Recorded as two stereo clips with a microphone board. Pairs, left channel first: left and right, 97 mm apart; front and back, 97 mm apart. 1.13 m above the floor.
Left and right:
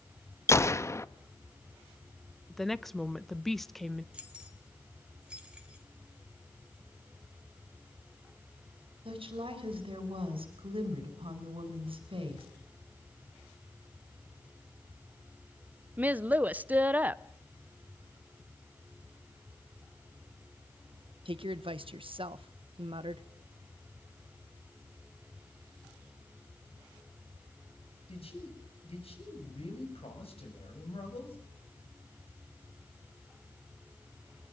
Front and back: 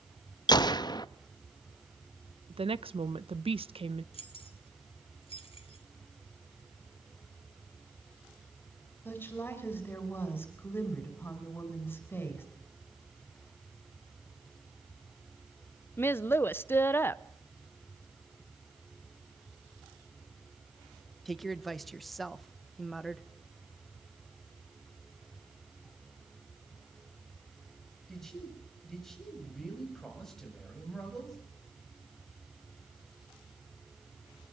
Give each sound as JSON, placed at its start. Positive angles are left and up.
{"t": 0.5, "sound": "a gunshot", "azimuth_deg": 35, "distance_m": 0.6}
{"t": 2.5, "sound": "a woman speaking", "azimuth_deg": 175, "distance_m": 0.7}
{"t": 4.1, "sound": "keys jangling", "azimuth_deg": -10, "distance_m": 3.0}
{"t": 9.1, "sound": "a woman speaking", "azimuth_deg": -70, "distance_m": 4.5}
{"t": 16.0, "sound": "a woman speaking", "azimuth_deg": -35, "distance_m": 0.5}
{"t": 21.2, "sound": "a woman speaking", "azimuth_deg": -90, "distance_m": 1.0}
{"t": 28.1, "sound": "a man speaking", "azimuth_deg": 85, "distance_m": 7.0}